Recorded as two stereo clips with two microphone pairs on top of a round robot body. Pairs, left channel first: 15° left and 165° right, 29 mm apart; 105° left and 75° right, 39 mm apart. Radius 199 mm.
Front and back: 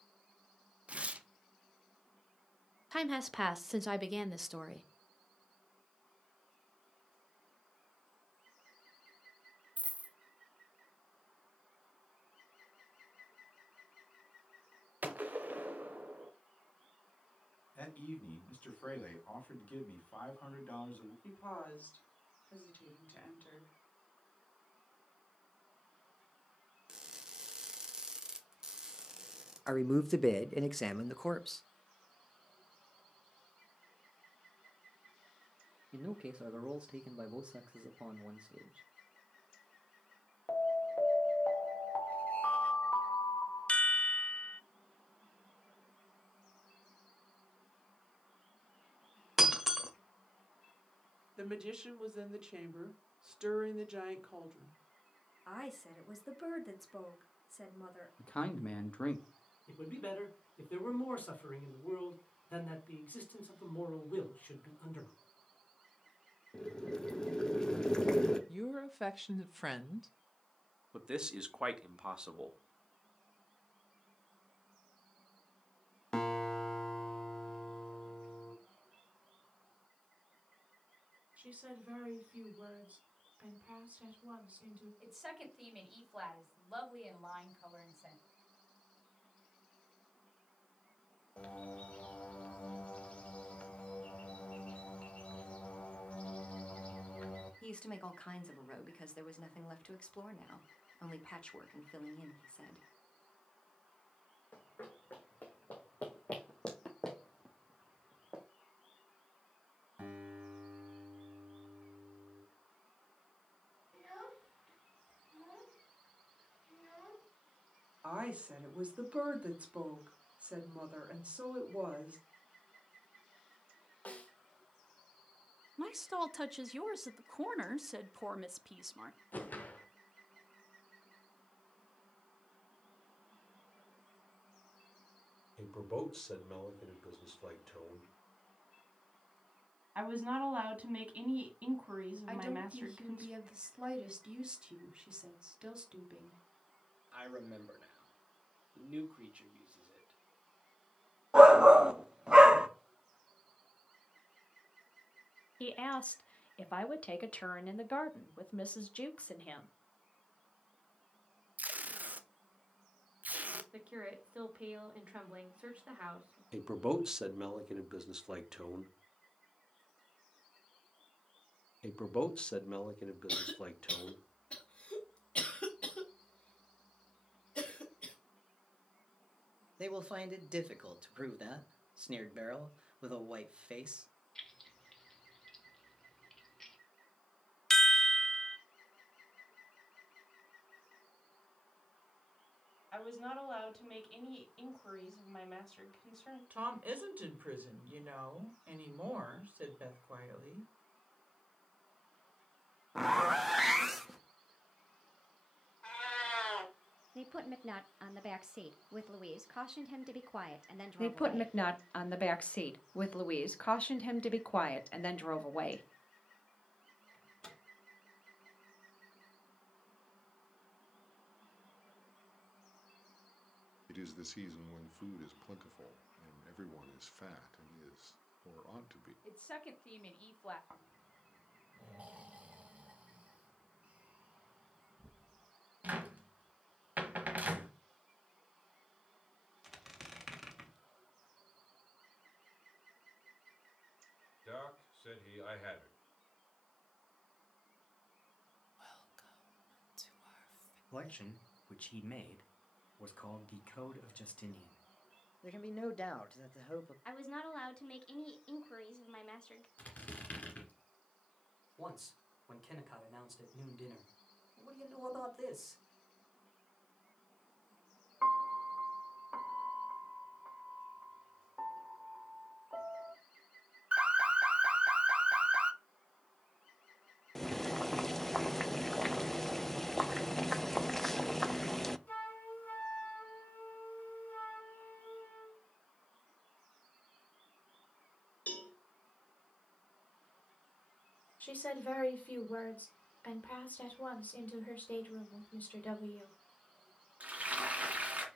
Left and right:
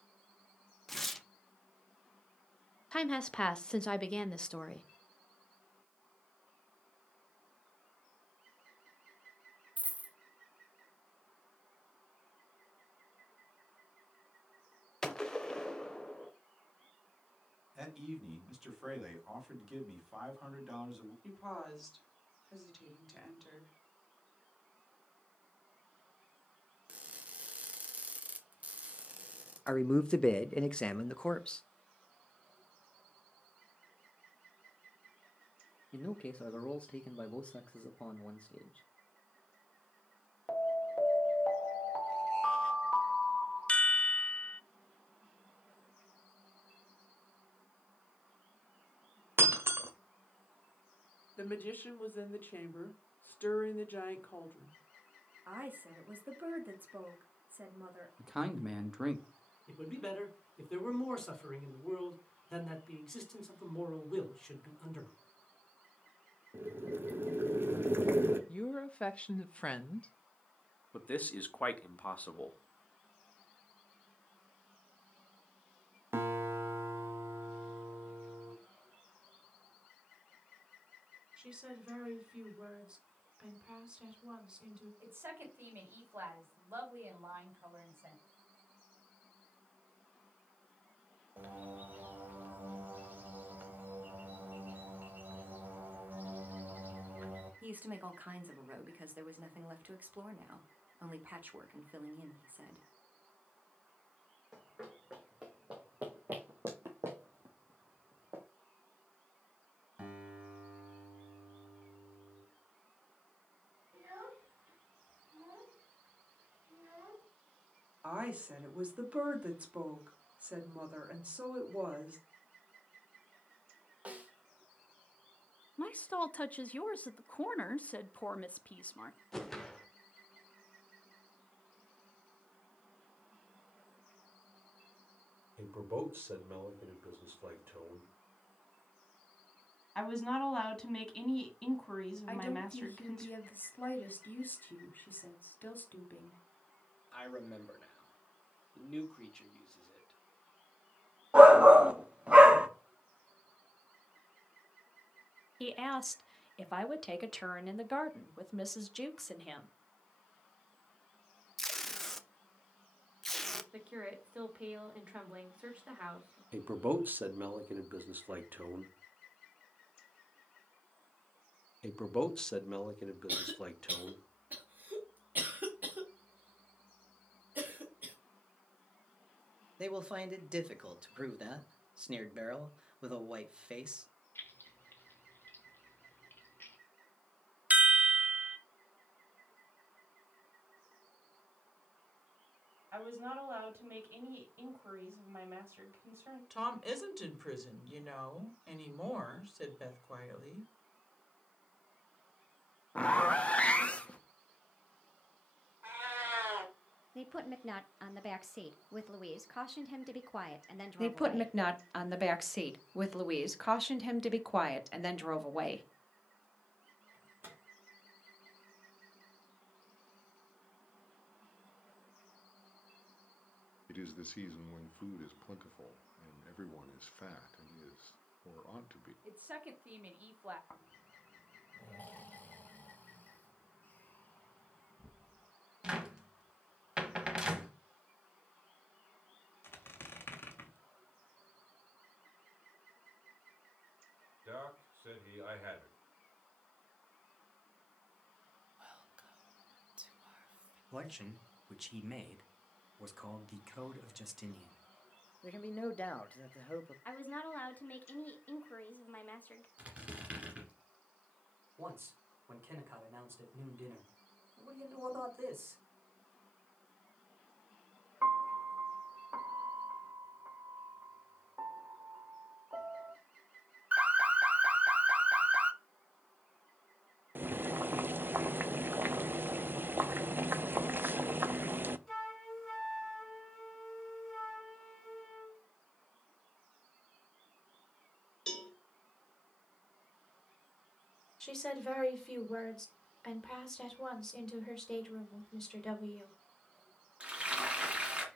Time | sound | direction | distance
0.9 | tearing paper | 170° right | 1.2 m
2.9 | a woman speaking | 130° left | 1.0 m
9.8 | a dropped coin | 125° right | 0.9 m
15.0 | a gunshot | 175° right | 0.5 m
17.8 | a man speaking | 5° left | 2.5 m
21.2 | a woman speaking | 20° left | 2.5 m
26.9 | crushing | 110° right | 1.6 m
29.7 | a man speaking | 90° left | 0.7 m
35.9 | a man speaking | 160° left | 1.1 m
40.5 | an alarm | 35° left | 1.9 m
43.7 | a chime | 55° left | 0.5 m
49.4 | breaking glass | 85° right | 1.5 m
51.4 | a woman speaking | 135° left | 1.7 m
55.5 | a woman speaking | 75° right | 1.8 m
58.2 | a man speaking | straight ahead | 1.5 m
59.7 | a man speaking | 30° left | 3 m
66.5 | boiling | 50° right | 0.9 m
68.5 | a woman speaking | 115° left | 0.8 m
70.9 | a man speaking | 145° left | 1.2 m
76.1 | a guitar | 55° right | 0.9 m
81.4 | a woman speaking | 135° right | 3 m
85.0 | a woman speaking | 80° right | 3 m
91.4 | a bird | 30° right | 0.6 m
97.6 | a woman speaking | 35° right | 1.8 m
104.5 | running footsteps | 10° left | 1.8 m
110.0 | a guitar | 130° right | 3 m
113.9 | a child speaking | 70° right | 3 m
118.0 | a woman speaking | 125° right | 2.5 m
124.0 | a snare drum | 20° right | 1.8 m
125.8 | a woman speaking | 125° left | 0.9 m
129.3 | a whoosh | 30° left | 0.9 m
135.6 | a man speaking | 65° right | 3.5 m
139.9 | a woman speaking | 175° right | 1.9 m
142.3 | a woman speaking | 140° left | 1.8 m
147.1 | a man speaking | 175° left | 1.6 m
151.3 | a shout | 120° right | 1.1 m
155.6 | a woman speaking | 25° left | 1.3 m
161.6 | tape being pulled | 170° right | 1.0 m
163.7 | a woman speaking | 125° right | 2.5 m
166.5 | a man speaking | 100° right | 1.3 m
171.8 | a man speaking | 45° left | 1.2 m
173.3 | a cough | 35° right | 2.0 m
179.8 | a man speaking | 130° right | 1.5 m
184.3 | keys jangling | 90° left | 1.6 m
187.7 | a chime | 60° right | 1.2 m
192.9 | a woman speaking | 65° right | 3.5 m
196.5 | a woman speaking | 160° right | 1.8 m
202.9 | a zipper | 115° left | 1.4 m
205.8 | a cat meowing | 40° right | 2.5 m
207.2 | a woman speaking | 160° right | 1.1 m
211.0 | a woman speaking | 15° left | 1.2 m
217.1 | a microwave | 50° right | 2.5 m
223.9 | a man speaking | 115° left | 1.2 m
229.2 | a woman speaking | 30° right | 1.7 m
230.7 | snoring | 150° left | 0.9 m
235.8 | a cupboard door | 140° right | 1.2 m
239.6 | a squeak | 115° left | 1.6 m
244.4 | a man speaking | 65° right | 3.5 m
248.8 | whispering | 55° right | 1.3 m
250.9 | a man speaking | 10° left | 1.5 m
255.4 | a man speaking | 65° left | 1.0 m
257.1 | a woman speaking | 70° left | 1.6 m
259.8 | a squeak | 15° right | 2.0 m
261.8 | a man speaking | 80° right | 2.5 m
268.2 | a piano | 100° right | 1.1 m
273.9 | an alarm | 120° right | 0.9 m
277.4 | boiling | 65° right | 0.6 m
282.1 | a flute | 25° left | 2 m
288.5 | a cowbell | 35° left | 2.5 m
291.4 | a woman speaking | 35° left | 2.5 m
297.2 | frying | 130° right | 2.0 m